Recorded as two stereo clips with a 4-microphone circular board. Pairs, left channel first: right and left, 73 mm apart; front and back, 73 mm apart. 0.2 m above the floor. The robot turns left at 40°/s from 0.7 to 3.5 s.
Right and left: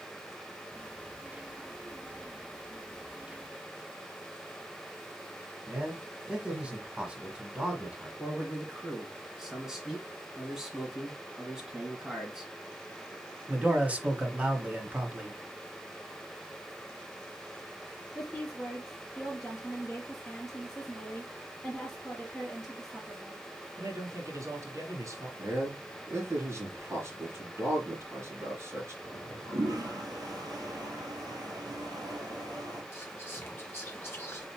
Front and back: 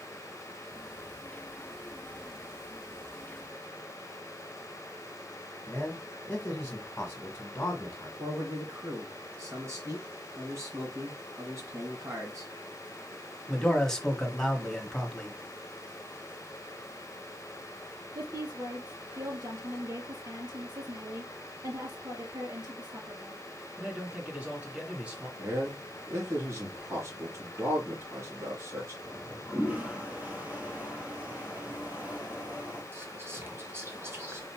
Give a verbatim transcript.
And if it isn't possible to dog the type, what would be the crew? Some asleep, others smoking, others playing cards. Medora spoke up loudly and promptly. With these words, the old gentleman waved his hand to Missus Mary and escorted her into the supper bed. But I don't think it is altogether his fault. And if it isn't possible to dogmatize about such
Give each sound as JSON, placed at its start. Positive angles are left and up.
{"t": 5.7, "sound": "a man speaking", "azimuth_deg": 35, "distance_m": 1.2}
{"t": 8.2, "sound": "a man speaking", "azimuth_deg": 170, "distance_m": 2.0}
{"t": 13.5, "sound": "a man speaking", "azimuth_deg": 75, "distance_m": 1.2}
{"t": 18.1, "sound": "a woman speaking", "azimuth_deg": 175, "distance_m": 3.0}
{"t": 23.8, "sound": "a man speaking", "azimuth_deg": 115, "distance_m": 1.9}
{"t": 25.4, "sound": "a man speaking", "azimuth_deg": 135, "distance_m": 3.0}
{"t": 29.0, "sound": "a toilet flushing", "azimuth_deg": 115, "distance_m": 1.7}
{"t": 32.9, "sound": "whispering", "azimuth_deg": -140, "distance_m": 2.0}